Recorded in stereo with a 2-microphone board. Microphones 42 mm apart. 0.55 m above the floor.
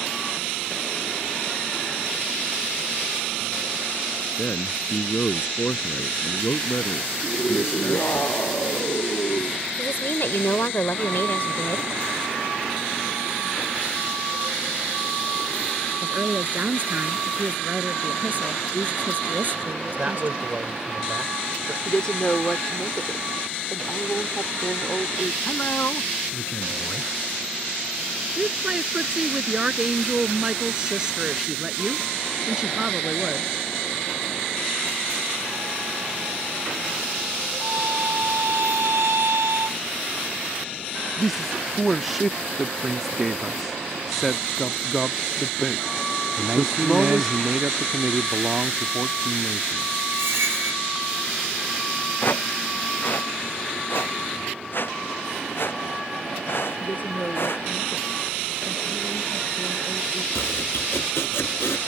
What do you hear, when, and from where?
4.4 s a man speaking: 55° left (ahead or behind); by 8.2 s 85° left
7.2 s a scream: 65° left (ahead or behind)
9.8 s a woman speaking: 60° left (ahead or behind)
16.0 s a woman speaking: 50° right (ahead or behind)
20.0 s a man speaking: 25° right (ahead or behind)
21.9 s a woman speaking: 20° left (ahead or behind)
25.4 s a man speaking: 55° left (ahead or behind)
28.4 s a woman speaking: 20° right (ahead or behind)
37.6 s a violin: 80° right
41.2 s a man speaking: centre (ahead or behind)
46.4 s a man speaking: 40° right (ahead or behind)
50.1 s a squeak: 85° right
52.2 s footsteps: 50° left (ahead or behind); by 57.6 s 65° left (ahead or behind)
56.8 s a woman speaking: 45° left (ahead or behind)
60.4 s chopping: 85° left